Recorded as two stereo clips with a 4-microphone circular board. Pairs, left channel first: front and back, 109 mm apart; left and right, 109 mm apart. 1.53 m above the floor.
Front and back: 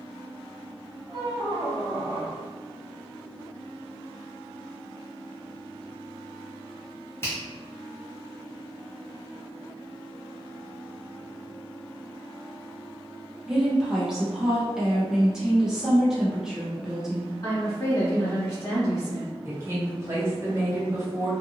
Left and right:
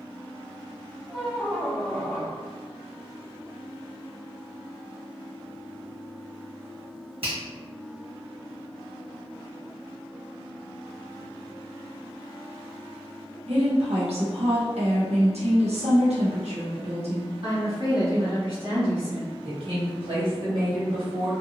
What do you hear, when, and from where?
1.1 s a squeak: 175° right, 1.1 m
7.2 s a finger snap: 65° right, 1.4 m
13.5 s a woman speaking: 95° right, 0.7 m
17.4 s a woman speaking: 55° right, 1.5 m
19.4 s a woman speaking: 115° right, 1.4 m